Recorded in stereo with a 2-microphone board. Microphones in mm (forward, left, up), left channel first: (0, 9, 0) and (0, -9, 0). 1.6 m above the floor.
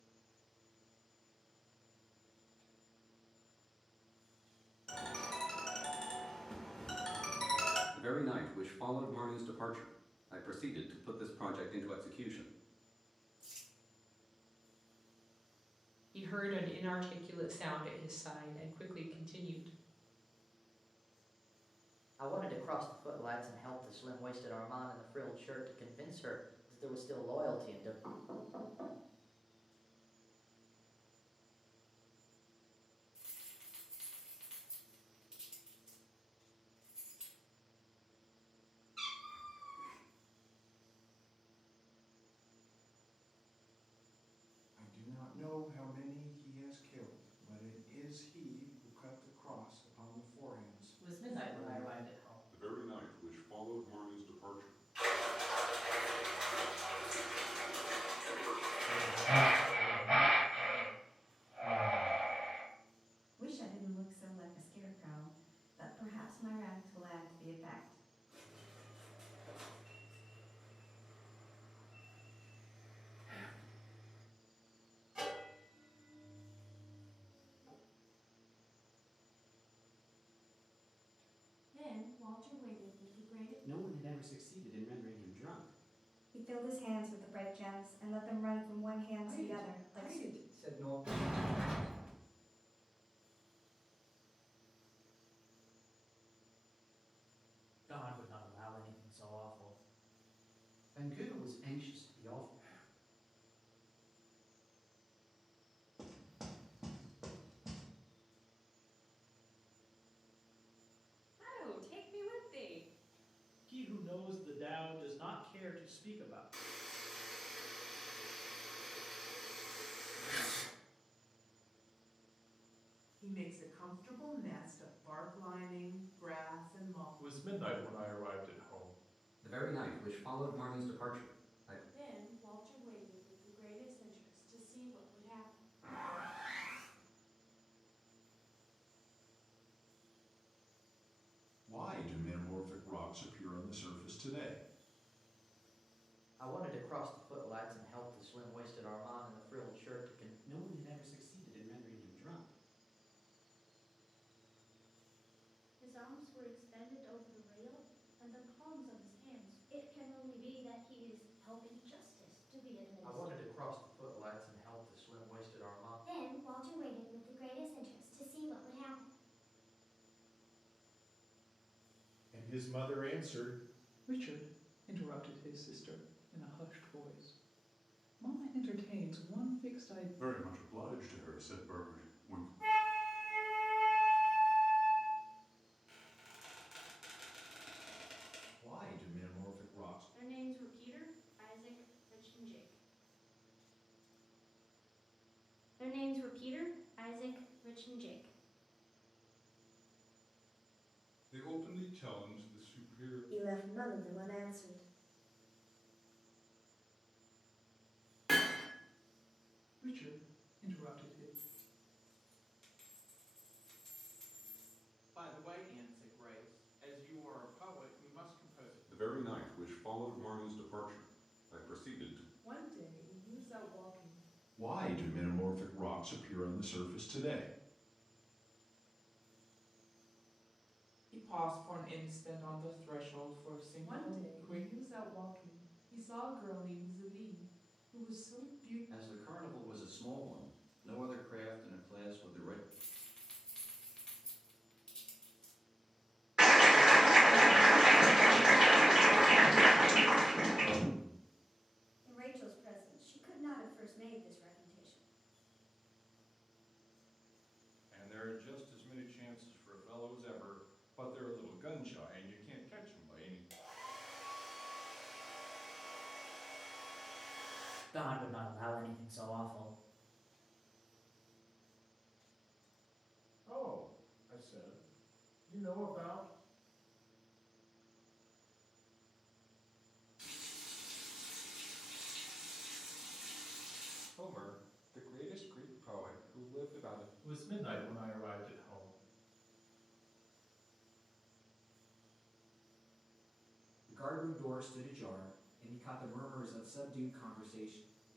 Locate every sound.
4.9 s a ringtone: 30° left (ahead or behind), 0.5 m
7.9 s a man speaking: 20° right (ahead or behind), 0.7 m
13.4 s crumpling: 45° right (ahead or behind), 1.7 m
16.1 s a woman speaking: 45° right (ahead or behind), 0.6 m
22.2 s a man speaking: 50° left (ahead or behind), 0.6 m
28.0 s knocking: 80° right, 1.0 m
33.1 s keys jangling: 45° right (ahead or behind), 0.7 m
39.0 s a cat meowing: 10° right (ahead or behind), 0.8 m
44.8 s a man speaking: 70° right (ahead or behind), 0.8 m
51.0 s a man speaking: 70° right (ahead or behind), 1.0 m
52.5 s a man speaking: 40° left (ahead or behind), 0.8 m
55.0 s a splash: 50° right (ahead or behind), 1.7 m
58.7 s breathing: 65° right (ahead or behind), 1.4 m
63.4 s a woman speaking: 60° right (ahead or behind), 1.3 m
68.3 s a squeak: 35° right (ahead or behind), 0.5 m
73.2 s whispering: 40° right (ahead or behind), 1.6 m
75.2 s a bell: 80° right, 0.9 m
81.7 s a woman speaking: 35° right (ahead or behind), 1.6 m
83.6 s a man speaking: 35° right (ahead or behind), 1.7 m
86.3 s a woman speaking: 60° right (ahead or behind), 0.8 m
89.3 s a man speaking: 85° right, 1.0 m
91.0 s a sliding door: 80° right, 1.0 m
97.9 s a man speaking: 25° right (ahead or behind), 1.3 m
101.0 s a man speaking: 70° right (ahead or behind), 1.3 m
102.6 s whispering: 40° left (ahead or behind), 0.7 m
106.0 s knocking: 15° right (ahead or behind), 0.6 m
111.4 s a woman speaking: 25° left (ahead or behind), 0.6 m
113.7 s a man speaking: 75° right (ahead or behind), 0.6 m
116.5 s a buzzer: 20° left (ahead or behind), 0.9 m
123.2 s a woman speaking: 45° left (ahead or behind), 0.9 m
127.2 s a man speaking: 65° right (ahead or behind), 0.6 m
129.4 s a man speaking: 40° right (ahead or behind), 1.5 m
131.9 s a woman speaking: 35° right (ahead or behind), 1.4 m
135.8 s a zipper: 65° right (ahead or behind), 0.8 m
141.7 s a man speaking: 20° left (ahead or behind), 0.8 m
146.4 s a man speaking: 55° right (ahead or behind), 0.7 m
150.4 s a man speaking: 60° right (ahead or behind), 1.4 m
155.8 s a woman speaking: 40° right (ahead or behind), 1.3 m
159.7 s a woman speaking: 65° right (ahead or behind), 0.9 m
163.0 s a man speaking: 50° right (ahead or behind), 1.2 m
166.0 s a woman speaking: 35° right (ahead or behind), 1.5 m
172.3 s a man speaking: 35° right (ahead or behind), 1.0 m
174.1 s a woman speaking: 60° right (ahead or behind), 1.1 m
180.2 s a man speaking: 10° right (ahead or behind), 0.7 m
182.6 s a flute: 25° right (ahead or behind), 0.9 m
185.9 s a squeak: 25° right (ahead or behind), 0.7 m
188.6 s a man speaking: 40° right (ahead or behind), 1.4 m
190.1 s a woman speaking: 45° left (ahead or behind), 0.8 m
195.8 s a woman speaking: 50° left (ahead or behind), 0.5 m
201.3 s a man speaking: 35° right (ahead or behind), 1.3 m
203.3 s a woman speaking: 5° left (ahead or behind), 0.7 m
208.3 s hammering: 5° left (ahead or behind), 0.6 m
209.8 s a woman speaking: 30° right (ahead or behind), 1.4 m
211.3 s a dropped coin: 15° left (ahead or behind), 0.9 m
215.2 s a woman speaking: 80° right, 0.9 m
218.9 s a man speaking: 10° left (ahead or behind), 0.6 m
222.4 s a woman speaking: 65° right (ahead or behind), 1.1 m
224.6 s a man speaking: 45° left (ahead or behind), 0.7 m
231.1 s a woman speaking: 20° right (ahead or behind), 1.0 m
233.8 s a woman speaking: 50° right (ahead or behind), 0.8 m
238.9 s a man speaking: 80° right, 0.9 m
242.7 s keys jangling: 35° left (ahead or behind), 0.6 m
246.4 s a clap: 60° right (ahead or behind), 1.3 m
252.1 s a woman speaking: 25° left (ahead or behind), 1.0 m
257.9 s a man speaking: 40° left (ahead or behind), 0.6 m
263.5 s a hair dryer: 10° right (ahead or behind), 0.6 m
267.9 s a man speaking: 5° right (ahead or behind), 0.6 m
273.5 s a man speaking: 75° right (ahead or behind), 1.3 m
280.2 s a running tap: 55° right (ahead or behind), 1.0 m
284.2 s a man speaking: 35° right (ahead or behind), 0.6 m
287.2 s a man speaking: 40° right (ahead or behind), 1.6 m
293.9 s a man speaking: 50° right (ahead or behind), 1.1 m